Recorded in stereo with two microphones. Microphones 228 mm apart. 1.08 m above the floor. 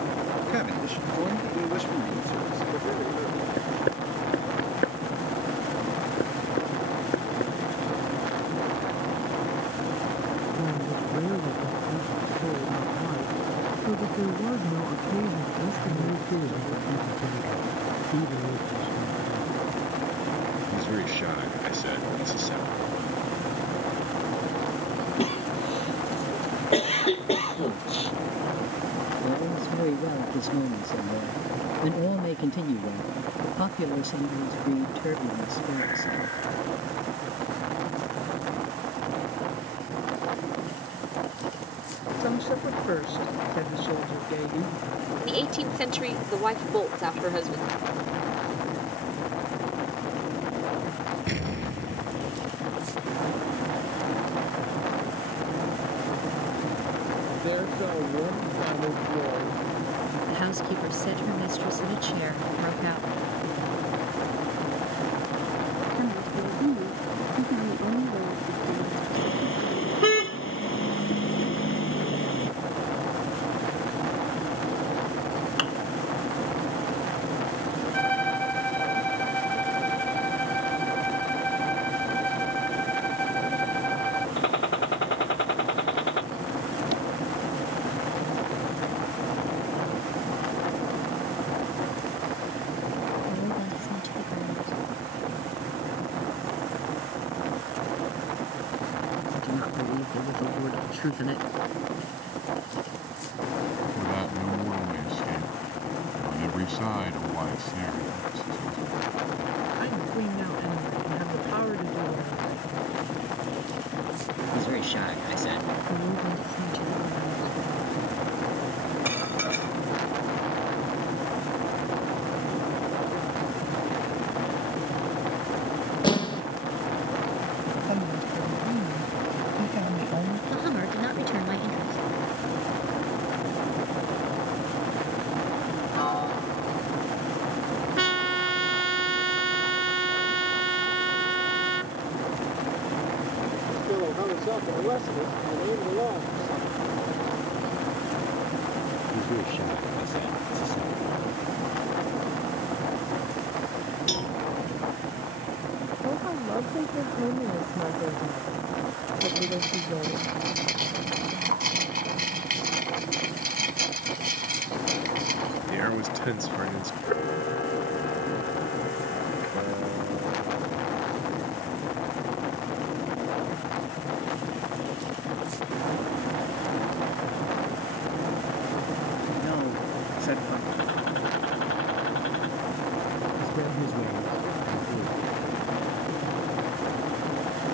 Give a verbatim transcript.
Cavendish joined the English Marine Service before the war. So that there was no occasion estimated of what people can do, even with He's very shy, I said. This is sad. It's very well at this moment somewhere, and all may continue well. Popular assemblies breed turbulent spirits. Some suffered first, said the soldier gaily. In the eighteenth century, the wife bolts out her husband. There fell one final blow. The housekeeper set her mistress in a chair and broke out. Somewhat there will be no. We found the only road that stands for Polly bent his knee to the ground. I do not believe there was a word of truth in it. For that no mortal may escape, and on every side a wide snare encompasses us. I am queen now anyway, and have the power to do what I like. He's very shy, I said. Polly bent his knee to the ground. Somewhat there will be no. He found the only... The Hummer did not return my interest. This fellow hung himself and arrested us in the name of the law for something. He's very shy, I said, and susceptible. Oh, how lovely your home is, Margot, darling, said little Suzanne. The air was tense for an instant. No, said one. He spread his wings and flew.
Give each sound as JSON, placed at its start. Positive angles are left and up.
{"t": 0.5, "sound": "a man speaking", "side_deg": -55}
{"t": 3.6, "sound": "knocking", "side_deg": 50}
{"t": 10.6, "sound": "a woman speaking", "side_deg": 10}
{"t": 15.8, "sound": "a man speaking", "side_deg": 55}
{"t": 20.7, "sound": "a man speaking", "side_deg": -55}
{"t": 25.2, "sound": "a cough", "side_deg": 25}
{"t": 29.2, "sound": "a man speaking", "side_deg": 60}
{"t": 35.8, "sound": "breathing", "side_deg": 15}
{"t": 42.2, "sound": "a woman speaking", "side_deg": 50}
{"t": 45.2, "sound": "a woman speaking", "side_deg": -5}
{"t": 51.3, "sound": "an explosion", "side_deg": -55}
{"t": 57.4, "sound": "a woman speaking", "side_deg": -20}
{"t": 60.3, "sound": "a woman speaking", "side_deg": -65}
{"t": 66.0, "sound": "a woman speaking", "side_deg": -65}
{"t": 69.2, "sound": "a car horn", "side_deg": 60}
{"t": 75.6, "sound": "dishes clattering", "side_deg": 75}
{"t": 77.9, "sound": "a violin", "side_deg": 10}
{"t": 84.4, "sound": "a gunshot", "side_deg": 55}
{"t": 86.9, "sound": "tapping", "side_deg": -85}
{"t": 93.3, "sound": "a woman speaking", "side_deg": 60}
{"t": 99.3, "sound": "a woman speaking", "side_deg": 80}
{"t": 104.0, "sound": "a man speaking", "side_deg": 0}
{"t": 109.8, "sound": "a woman speaking", "side_deg": 85}
{"t": 114.5, "sound": "a man speaking", "side_deg": 60}
{"t": 115.9, "sound": "a woman speaking", "side_deg": 80}
{"t": 119.0, "sound": "dishes clattering", "side_deg": -10}
{"t": 126.0, "sound": "an explosion", "side_deg": 20}
{"t": 127.9, "sound": "a woman speaking", "side_deg": -35}
{"t": 130.5, "sound": "a woman speaking", "side_deg": -50}
{"t": 135.9, "sound": "a piano", "side_deg": 20}
{"t": 138.0, "sound": "a trumpet", "side_deg": -60}
{"t": 143.7, "sound": "a man speaking", "side_deg": -20}
{"t": 149.1, "sound": "a man speaking", "side_deg": 40}
{"t": 154.1, "sound": "a cowbell", "side_deg": 30}
{"t": 156.0, "sound": "a woman speaking", "side_deg": -15}
{"t": 159.2, "sound": "dripping", "side_deg": -40}
{"t": 165.7, "sound": "a man speaking", "side_deg": -60}
{"t": 167.0, "sound": "a camera shutter", "side_deg": 55}
{"t": 169.5, "sound": "a guitar", "side_deg": -65}
{"t": 179.3, "sound": "a man speaking", "side_deg": 60}
{"t": 180.7, "sound": "a gunshot", "side_deg": 70}
{"t": 183.4, "sound": "a man speaking", "side_deg": 60}